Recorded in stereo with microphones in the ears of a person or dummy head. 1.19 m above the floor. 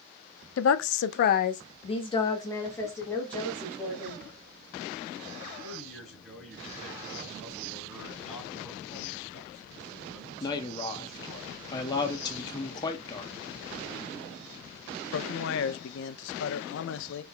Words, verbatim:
To Buck's surprise, these dogs manifested no jealousy toward him. Years ago, you could take a muzzle loader and knock them over. Night arrived. I allowed it to become quite dark. Broken wires began to sputter ominously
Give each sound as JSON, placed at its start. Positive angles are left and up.
{"t": 0.6, "sound": "a woman speaking", "side_deg": 80, "distance_m": 0.6}
{"t": 5.6, "sound": "a man speaking", "side_deg": 0, "distance_m": 3.0}
{"t": 10.4, "sound": "a man speaking", "side_deg": 25, "distance_m": 0.9}
{"t": 15.1, "sound": "a man speaking", "side_deg": 70, "distance_m": 0.6}